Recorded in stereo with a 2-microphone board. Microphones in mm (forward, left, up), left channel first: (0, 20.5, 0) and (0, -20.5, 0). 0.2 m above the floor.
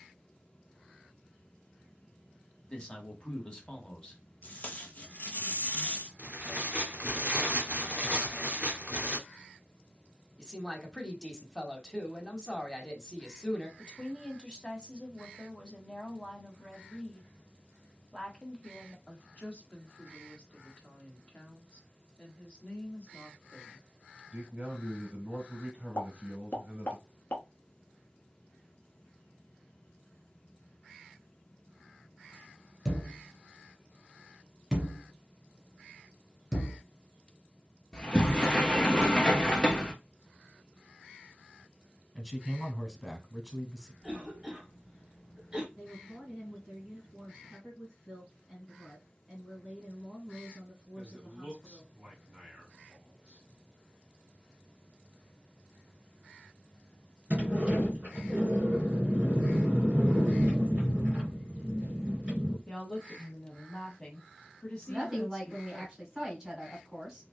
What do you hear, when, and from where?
2.7 s a man speaking: 20° left (ahead or behind), 1.0 m
4.4 s tape being pulled: 40° left (ahead or behind), 1.1 m
6.2 s tearing paper: 35° right (ahead or behind), 0.9 m
10.4 s a man speaking: 15° left (ahead or behind), 1.0 m
13.8 s a woman speaking: 20° left (ahead or behind), 1.0 m
19.1 s a woman speaking: 30° left (ahead or behind), 1.1 m
24.3 s a man speaking: 25° right (ahead or behind), 1.1 m
26.0 s a pop: 60° left (ahead or behind), 0.8 m
32.9 s a thud: 10° right (ahead or behind), 1.3 m
37.9 s a sliding door: 20° left (ahead or behind), 0.7 m
42.1 s a man speaking: 10° left (ahead or behind), 1.5 m
44.0 s a cough: 20° right (ahead or behind), 1.0 m
45.8 s a woman speaking: 15° right (ahead or behind), 2 m
51.0 s a man speaking: 10° right (ahead or behind), 1.6 m
57.3 s a sliding door: 40° right (ahead or behind), 2.5 m
62.7 s a woman speaking: 20° left (ahead or behind), 1.0 m
64.9 s a woman speaking: 15° right (ahead or behind), 1.8 m